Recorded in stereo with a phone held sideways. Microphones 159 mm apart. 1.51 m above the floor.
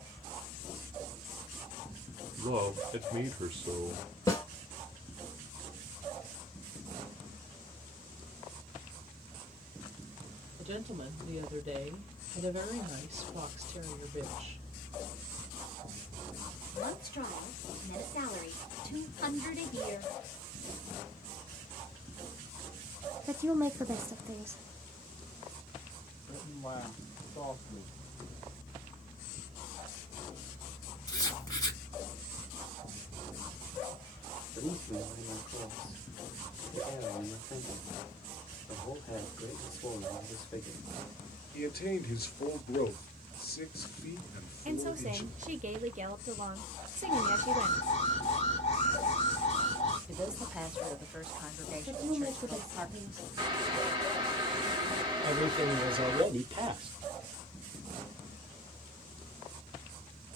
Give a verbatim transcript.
Love had made her so. A gentleman the other day had a very nice fox terrier bitch. One strong, net salary, two hundred a year. But you'll make the best of things. Written laugh, softly. Beneath me lay my cross, the air on the temple, the whole head greatly swollen and disfigured. He attained his full growth, six feet and four inches. And so saying, she gaily galloped along, singing as she went. It is the pastor of the First Congregation Church called Parkins. Everything was already past.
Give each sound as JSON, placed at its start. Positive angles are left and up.
{"t": 2.4, "sound": "a man speaking", "side_deg": -35, "distance_m": 0.7}
{"t": 4.3, "sound": "a snare drum", "side_deg": 20, "distance_m": 1.3}
{"t": 10.6, "sound": "a woman speaking", "side_deg": -45, "distance_m": 0.8}
{"t": 16.8, "sound": "a woman speaking", "side_deg": 70, "distance_m": 0.8}
{"t": 23.3, "sound": "a woman speaking", "side_deg": -15, "distance_m": 0.6}
{"t": 26.3, "sound": "a man speaking", "side_deg": 25, "distance_m": 1.5}
{"t": 31.1, "sound": "writing", "side_deg": 25, "distance_m": 0.9}
{"t": 34.5, "sound": "a man speaking", "side_deg": 15, "distance_m": 1.3}
{"t": 41.5, "sound": "a man speaking", "side_deg": 85, "distance_m": 0.9}
{"t": 44.6, "sound": "a woman speaking", "side_deg": -50, "distance_m": 0.5}
{"t": 47.0, "sound": "an alarm", "side_deg": 45, "distance_m": 1.1}
{"t": 50.1, "sound": "a woman speaking", "side_deg": -5, "distance_m": 0.6}
{"t": 51.9, "sound": "a woman speaking", "side_deg": -25, "distance_m": 0.8}
{"t": 53.4, "sound": "boiling", "side_deg": -30, "distance_m": 1.6}
{"t": 55.2, "sound": "a man speaking", "side_deg": -35, "distance_m": 0.6}